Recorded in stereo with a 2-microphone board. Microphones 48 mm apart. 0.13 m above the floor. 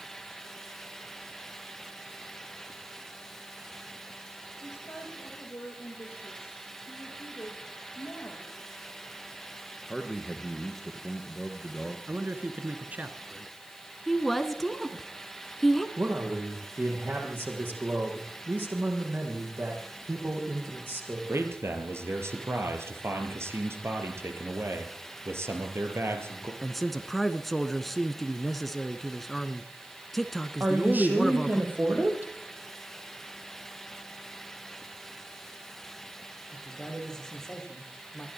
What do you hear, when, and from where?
4.6 s a woman speaking: 55° left (ahead or behind), 8.5 m
9.9 s a man speaking: 5° left (ahead or behind), 2.5 m
12.1 s a man speaking: 30° right (ahead or behind), 1.9 m
14.1 s a woman speaking: 5° left (ahead or behind), 1.5 m
16.0 s a man speaking: 45° right (ahead or behind), 5.5 m
21.3 s a man speaking: 60° right (ahead or behind), 3.5 m
26.6 s a man speaking: 5° left (ahead or behind), 1.2 m
30.6 s a woman speaking: 35° right (ahead or behind), 4.5 m
36.5 s a man speaking: 10° left (ahead or behind), 6.5 m